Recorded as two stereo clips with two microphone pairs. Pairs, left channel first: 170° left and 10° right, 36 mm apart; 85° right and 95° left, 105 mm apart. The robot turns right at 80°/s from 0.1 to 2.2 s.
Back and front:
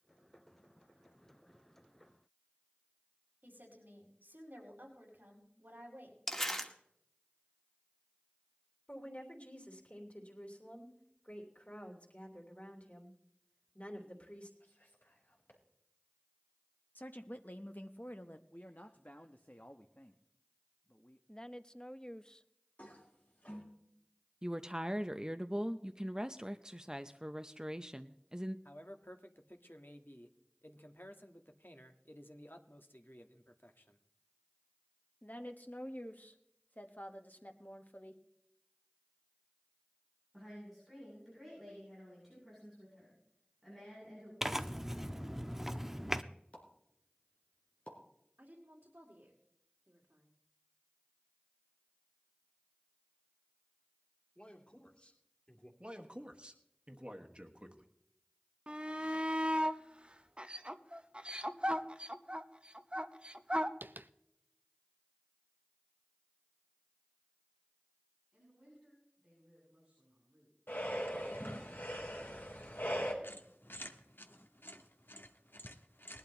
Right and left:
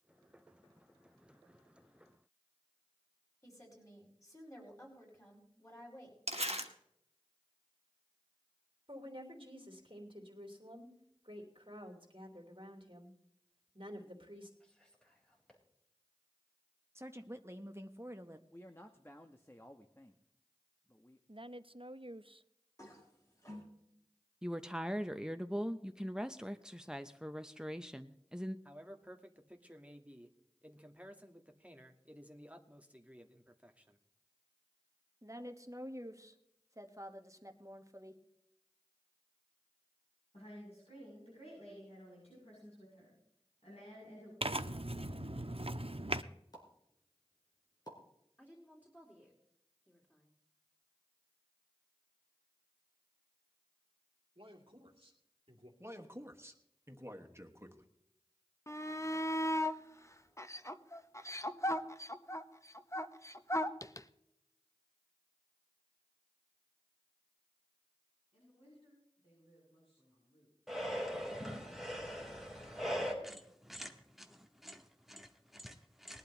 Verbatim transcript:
He said to me, "Soon there will upward come what I wait." For whenever Jesus came to Jerusalem, great crowds gathered around him. None of the priests... Sergeant Whitley, moving forward a little. We are not bound to say all we think, but we... Then it's no use. You are tired or irritable, you can rest or exercise for restoration, as in... However perfect the picture may be, in comparison with the painter, it is in the utmost degree of imperfection. Then it's no use, said Father de Smet mournfully. Behind the screen, the great lady had only two persons with her, a man and a... I didn't want to bother you, he replied. Why, of course. Inqu- Why, of course, inquired Joe quickly. In the winter, they live mostly on roots.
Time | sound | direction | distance
3.4 | a woman speaking | 30° right | 5 m
6.3 | crumpling | 95° left | 1.3 m
8.9 | a woman speaking | 125° left | 3 m
14.6 | whispering | 170° right | 4 m
16.9 | a woman speaking | 155° left | 0.7 m
18.5 | a man speaking | 155° right | 0.9 m
21.3 | a woman speaking | 100° left | 0.5 m
22.8 | a toilet flushing | 145° right | 4.5 m
24.4 | a woman speaking | 15° left | 0.5 m
28.6 | a man speaking | 170° left | 1.2 m
35.2 | a woman speaking | 145° left | 1.2 m
40.3 | a woman speaking | 100° right | 8 m
44.4 | tearing paper | 70° left | 0.6 m
46.5 | a pop | 140° right | 3 m
48.4 | a woman speaking | 15° right | 2.5 m
54.4 | a man speaking | 115° left | 2 m
55.8 | a man speaking | 35° left | 1.4 m
58.7 | a shout | 40° right | 0.8 m
63.8 | tapping | 25° right | 0.5 m
68.3 | a woman speaking | 75° right | 8 m
70.7 | breathing | straight behind | 4 m
73.2 | a squeak | straight behind | 0.9 m